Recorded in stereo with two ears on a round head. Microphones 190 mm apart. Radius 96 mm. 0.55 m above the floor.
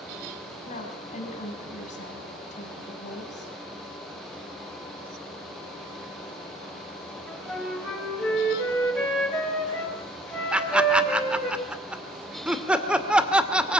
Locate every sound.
0.7 s a woman speaking: 35° left (ahead or behind), 5 m
7.3 s a flute: 5° left (ahead or behind), 6.5 m
10.5 s laughter: 5° right (ahead or behind), 2 m